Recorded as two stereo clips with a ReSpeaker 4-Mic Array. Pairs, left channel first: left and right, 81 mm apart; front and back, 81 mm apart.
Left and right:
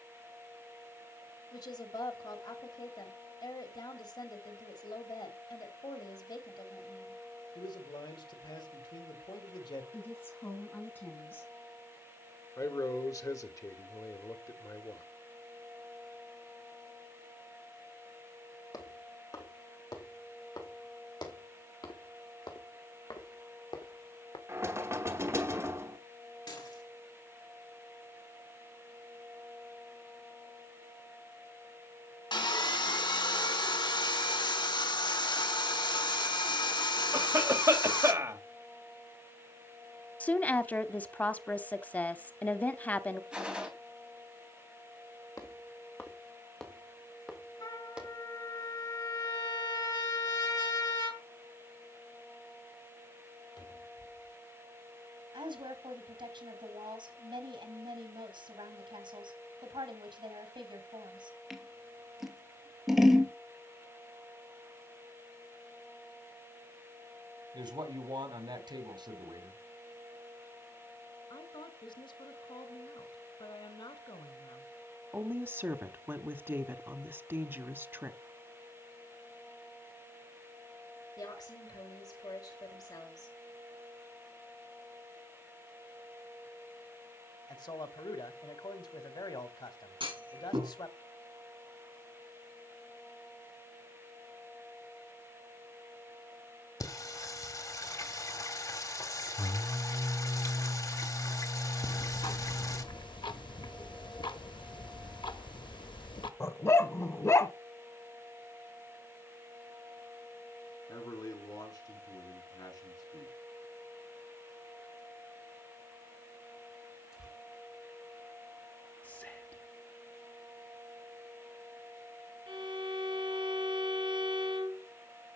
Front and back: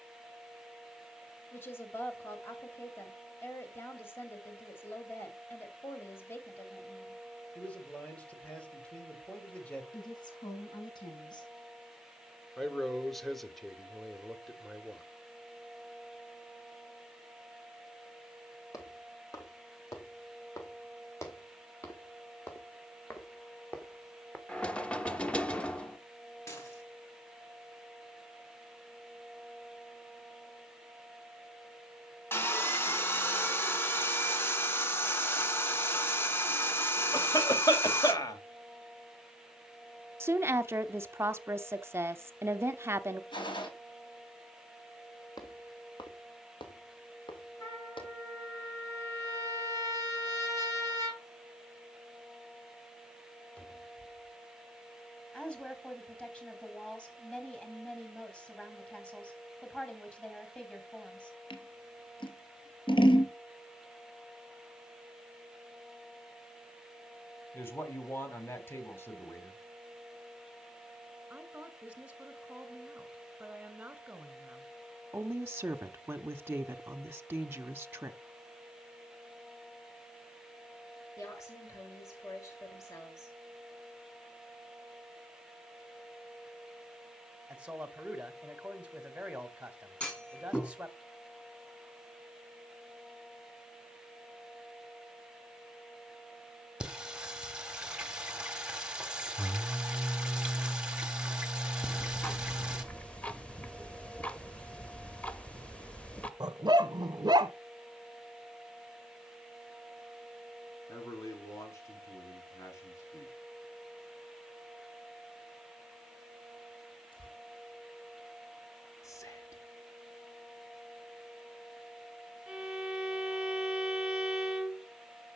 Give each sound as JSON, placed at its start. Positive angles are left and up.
{"t": 1.5, "sound": "a woman speaking", "azimuth_deg": 60, "distance_m": 2.5}
{"t": 7.5, "sound": "a man speaking", "azimuth_deg": 70, "distance_m": 2.5}
{"t": 9.9, "sound": "a woman speaking", "azimuth_deg": 25, "distance_m": 5.0}
{"t": 12.6, "sound": "a man speaking", "azimuth_deg": 85, "distance_m": 1.5}
{"t": 18.7, "sound": "footsteps", "azimuth_deg": 50, "distance_m": 6.0}
{"t": 24.5, "sound": "knocking", "azimuth_deg": -65, "distance_m": 1.1}
{"t": 26.5, "sound": "dishes clattering", "azimuth_deg": 55, "distance_m": 6.0}
{"t": 32.3, "sound": "sawing", "azimuth_deg": 60, "distance_m": 2.0}
{"t": 37.1, "sound": "a cough", "azimuth_deg": -35, "distance_m": 2.0}
{"t": 40.2, "sound": "a woman speaking", "azimuth_deg": 145, "distance_m": 0.9}
{"t": 43.3, "sound": "a gunshot", "azimuth_deg": -10, "distance_m": 4.0}
{"t": 45.4, "sound": "footsteps", "azimuth_deg": 40, "distance_m": 2.5}
{"t": 47.6, "sound": "a trumpet", "azimuth_deg": 50, "distance_m": 6.5}
{"t": 53.6, "sound": "a cupboard door", "azimuth_deg": 75, "distance_m": 2.5}
{"t": 55.3, "sound": "a woman speaking", "azimuth_deg": -75, "distance_m": 4.0}
{"t": 61.5, "sound": "scissors", "azimuth_deg": 0, "distance_m": 2.0}
{"t": 67.5, "sound": "a man speaking", "azimuth_deg": -65, "distance_m": 3.0}
{"t": 71.3, "sound": "a woman speaking", "azimuth_deg": 105, "distance_m": 2.0}
{"t": 75.1, "sound": "a woman speaking", "azimuth_deg": -135, "distance_m": 0.9}
{"t": 81.2, "sound": "a woman speaking", "azimuth_deg": 50, "distance_m": 7.5}
{"t": 87.5, "sound": "a man speaking", "azimuth_deg": 105, "distance_m": 1.6}
{"t": 90.0, "sound": "a clunk", "azimuth_deg": -80, "distance_m": 6.0}
{"t": 96.8, "sound": "singing", "azimuth_deg": 105, "distance_m": 1.5}
{"t": 101.8, "sound": "ticking", "azimuth_deg": 75, "distance_m": 1.1}
{"t": 106.4, "sound": "a dog barking", "azimuth_deg": 145, "distance_m": 0.7}
{"t": 110.9, "sound": "a man speaking", "azimuth_deg": 50, "distance_m": 6.0}
{"t": 117.1, "sound": "tearing paper", "azimuth_deg": -5, "distance_m": 5.5}
{"t": 119.0, "sound": "whispering", "azimuth_deg": 25, "distance_m": 1.8}
{"t": 122.5, "sound": "a violin", "azimuth_deg": -95, "distance_m": 1.6}